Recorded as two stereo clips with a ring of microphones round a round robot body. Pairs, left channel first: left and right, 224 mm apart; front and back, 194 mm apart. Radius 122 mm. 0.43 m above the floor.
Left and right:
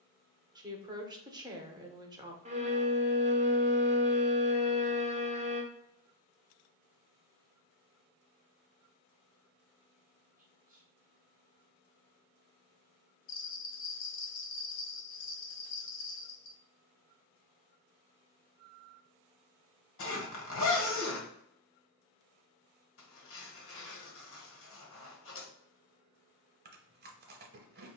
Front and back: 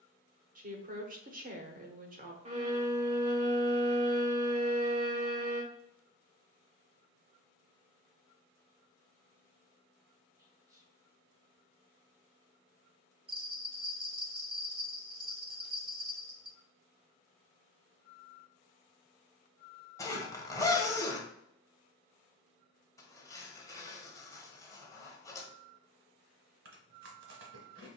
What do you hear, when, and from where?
0.6 s a woman speaking: 155° right, 1.0 m
2.5 s a violin: 135° right, 0.8 m
10.4 s whispering: 115° right, 1.2 m
13.3 s a bell: 120° left, 1.4 m
20.0 s a zipper: 75° left, 1.4 m
26.6 s chewing: 140° right, 0.8 m